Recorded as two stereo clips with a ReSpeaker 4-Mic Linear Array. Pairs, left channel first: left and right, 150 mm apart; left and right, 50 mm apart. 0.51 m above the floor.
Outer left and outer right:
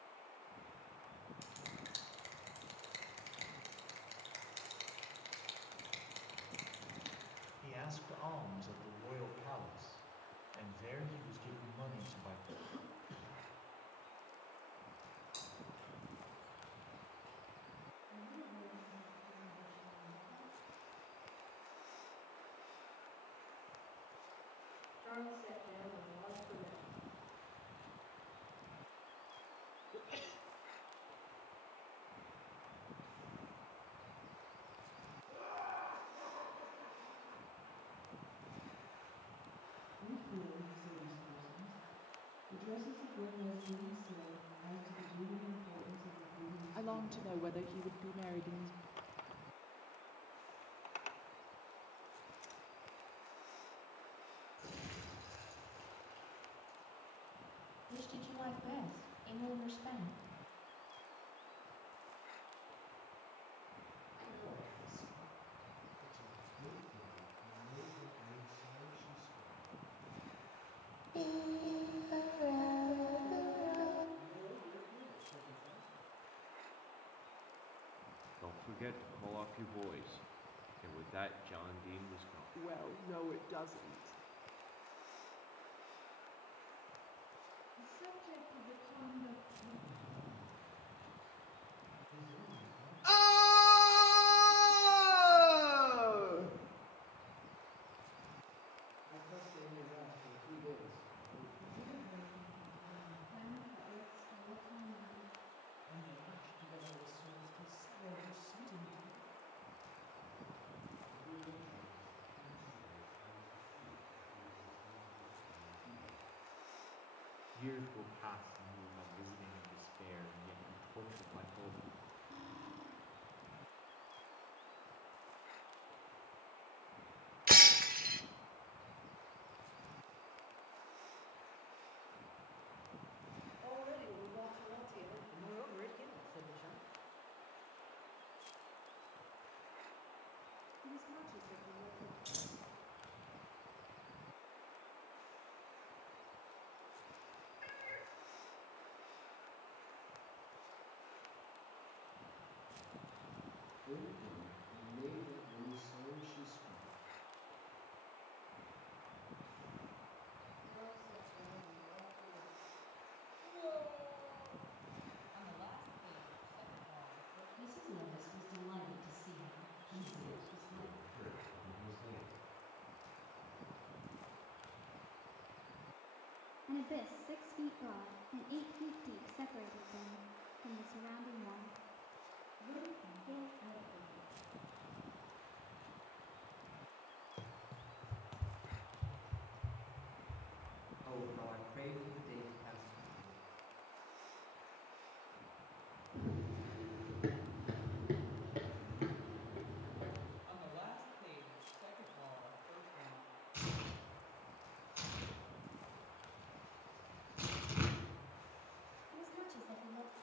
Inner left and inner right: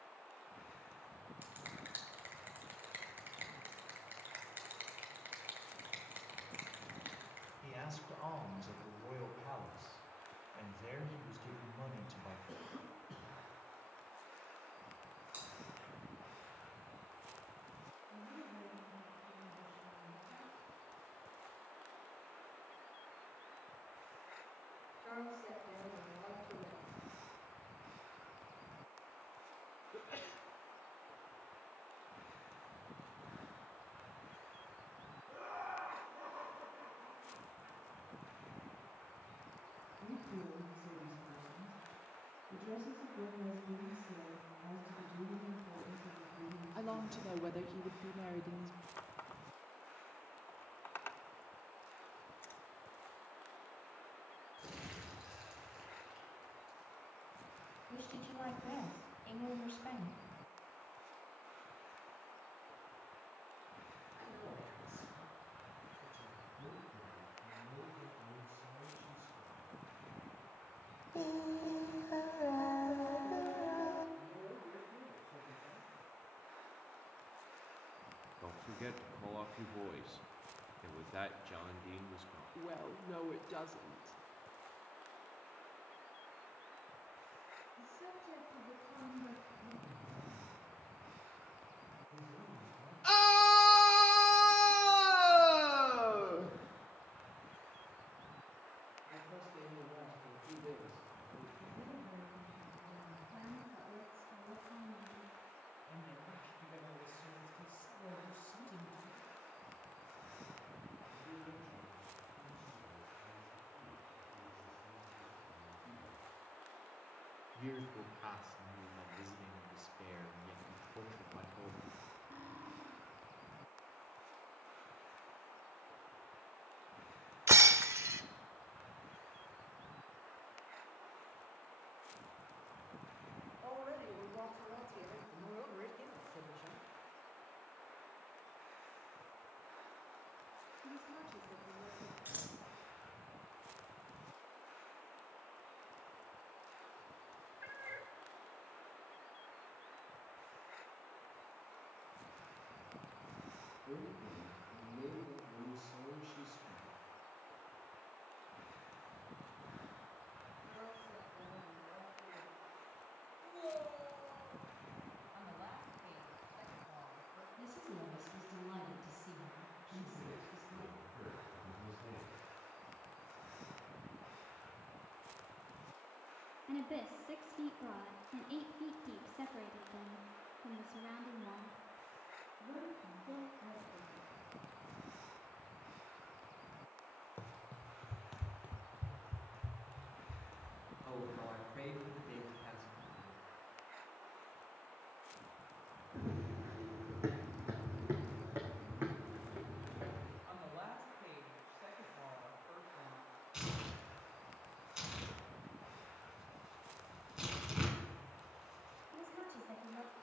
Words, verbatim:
He asked alms at the royal palace, and there he was given money to buy food. Charles sat down and watched the rest. We feel, say these persons, the justice of what has been said as to the duty and importance of obedience. I long to know whether he would be married in his... Which did you like best, England or Spain? I know Addison. It's a good girl who knows what makes her and she's smart. No, we're here. twenty-five. Don't forget to call off your boys. And with that, John Dean was gone. Well, no, it doesn't. The subject of the conduct... Let him alone, you buttercups. His earnings might... Oh! I trust they may last for a few days at least. Well, we are very contentable on the planet that lets fall upon you. And may march together with swords to settle their sovereignty. Dear lordships, promise to this as the proof of the existence of the supreme being. Years will pass and you will have visiting of despair and yet be tortured by hope. Already we're Walterotian, and moreover it kills, said Bishop. He was conscious at the look of... Oprah had made that woman swear she spoke. Charles sat down and watched the rest. Whoa! On the last page, second bar, first... Missus Levis was delighted to see him. She said his life... her, mademoiselle. An abyss six feet broad and eight feet deep separated them from the surrounding wall. One can get out of the way. Oh, how I pray for the day to pass quickly. On the last page, second bar, first line. He was conscious that he looked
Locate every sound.
1.4 s a finger snap: 45° right (ahead or behind), 1.9 m
7.6 s a man speaking: centre (ahead or behind), 2.5 m
12.5 s a cough: 15° right (ahead or behind), 5 m
15.3 s chewing: 40° right (ahead or behind), 6.5 m
18.1 s a woman speaking: 65° right (ahead or behind), 5.5 m
25.0 s a woman speaking: 10° left (ahead or behind), 5.5 m
29.9 s a sneeze: 50° left (ahead or behind), 1.3 m
35.3 s laughter: 40° right (ahead or behind), 5 m
40.0 s a woman speaking: 35° right (ahead or behind), 5.5 m
46.8 s a woman speaking: 5° left (ahead or behind), 0.7 m
49.0 s a running tap: 50° left (ahead or behind), 0.6 m
54.6 s crumpling: 15° right (ahead or behind), 4 m
57.9 s a woman speaking: 30° left (ahead or behind), 3 m
64.2 s a man speaking: 60° right (ahead or behind), 7.5 m
66.6 s a man speaking: 55° right (ahead or behind), 4 m
71.1 s singing: 65° left (ahead or behind), 0.8 m
74.2 s a man speaking: 45° right (ahead or behind), 8 m
78.4 s a man speaking: 10° right (ahead or behind), 0.8 m
82.5 s a woman speaking: 15° left (ahead or behind), 0.7 m
87.8 s a woman speaking: 80° right, 5.5 m
89.6 s a man speaking: 55° right (ahead or behind), 2.5 m
93.0 s a scream: 20° left (ahead or behind), 0.8 m
99.1 s a man speaking: 20° right (ahead or behind), 6 m
101.6 s a woman speaking: 55° right (ahead or behind), 2.5 m
103.3 s a woman speaking: 55° right (ahead or behind), 3.5 m
105.9 s a man speaking: 30° left (ahead or behind), 3 m
111.1 s a man speaking: 15° left (ahead or behind), 3.5 m
117.5 s a man speaking: 10° right (ahead or behind), 1.4 m
122.3 s cutlery clinking: 50° right (ahead or behind), 2.5 m
127.5 s breaking glass: 75° right (ahead or behind), 0.5 m
133.6 s a woman speaking: 60° right (ahead or behind), 3 m
135.3 s a man speaking: 10° left (ahead or behind), 1.6 m
140.8 s a woman speaking: 25° right (ahead or behind), 1.5 m
142.2 s scissors: 45° right (ahead or behind), 2 m
147.6 s a cat meowing: 60° right (ahead or behind), 0.9 m
153.9 s a man speaking: centre (ahead or behind), 5.5 m
160.6 s a woman speaking: 60° right (ahead or behind), 6.5 m
163.4 s a man speaking: 10° left (ahead or behind), 2 m
165.3 s a woman speaking: 40° right (ahead or behind), 2 m
167.6 s a woman speaking: 5° right (ahead or behind), 4 m
169.9 s a man speaking: 30° right (ahead or behind), 5.5 m
176.7 s a woman speaking: 20° right (ahead or behind), 1.1 m
182.6 s a woman speaking: 75° right (ahead or behind), 3 m
187.4 s running footsteps: 50° left (ahead or behind), 0.9 m; by 190.8 s 75° right (ahead or behind), 1.9 m
191.1 s a man speaking: 20° left (ahead or behind), 3.5 m
196.2 s running footsteps: 65° right (ahead or behind), 2 m; by 200.4 s 35° right (ahead or behind), 3.5 m
200.5 s a woman speaking: 50° right (ahead or behind), 3 m
203.5 s tearing paper: 15° right (ahead or behind), 2.5 m
209.1 s a woman speaking: 50° right (ahead or behind), 3 m